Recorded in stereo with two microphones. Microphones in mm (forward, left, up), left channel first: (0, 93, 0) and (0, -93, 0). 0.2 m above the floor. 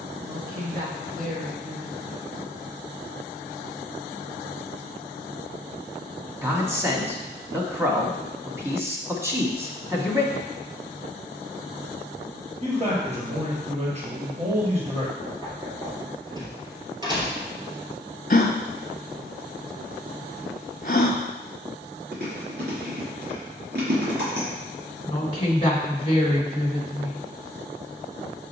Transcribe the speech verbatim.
Looking back there. God sent the crow a piece of cheese. Have you written? Few factors are more influential in all these directories. It all came back very vividly.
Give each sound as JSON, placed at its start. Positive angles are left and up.
{"t": 0.2, "sound": "a woman speaking", "side_deg": -50, "distance_m": 3.0}
{"t": 6.4, "sound": "a man speaking", "side_deg": -15, "distance_m": 1.1}
{"t": 12.6, "sound": "a man speaking", "side_deg": -35, "distance_m": 3.0}
{"t": 15.2, "sound": "knocking", "side_deg": -25, "distance_m": 2.5}
{"t": 18.3, "sound": "a gasp", "side_deg": 50, "distance_m": 0.7}
{"t": 22.1, "sound": "chewing", "side_deg": -65, "distance_m": 3.0}
{"t": 25.1, "sound": "a woman speaking", "side_deg": 30, "distance_m": 1.2}